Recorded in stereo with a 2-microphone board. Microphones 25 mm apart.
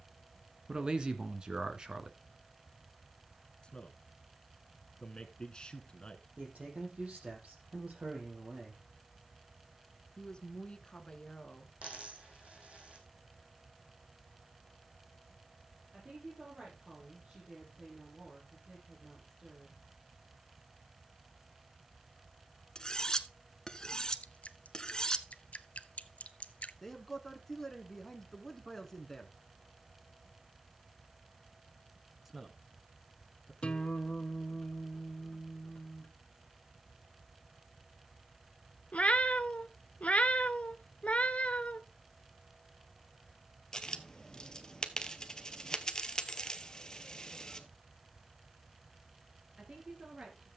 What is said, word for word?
What a lazy bones you are, Charlotte. Smell it. Gonna make big shoot tonight. He had taken a few steps and was hurrying away. He was muy caballero. I think he's all right, Polly. She dared say no more. Her head had not stirred. They have got artillery behind the wood piles in there. Smell it. Meow, meow, meow. I think he's all right,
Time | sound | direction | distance
0.7 | a man speaking | 35° right (ahead or behind) | 1.2 m
3.6 | a man speaking | 35° left (ahead or behind) | 1.5 m
6.4 | a man speaking | 60° right (ahead or behind) | 4.5 m
10.2 | a woman speaking | 35° left (ahead or behind) | 1.6 m
11.8 | a dropped coin | 50° right (ahead or behind) | 3.5 m
15.9 | a woman speaking | 50° right (ahead or behind) | 5.5 m
22.8 | cutlery clinking | 25° left (ahead or behind) | 1.0 m
24.2 | dripping | 65° left (ahead or behind) | 0.7 m
26.8 | a man speaking | 10° left (ahead or behind) | 1.4 m
32.2 | a man speaking | 10° right (ahead or behind) | 1.7 m
33.6 | a guitar | 40° left (ahead or behind) | 0.9 m
38.9 | a cat meowing | 55° left (ahead or behind) | 0.7 m
43.7 | a dropped coin | 30° left (ahead or behind) | 1.0 m
49.6 | a woman speaking | 50° right (ahead or behind) | 2 m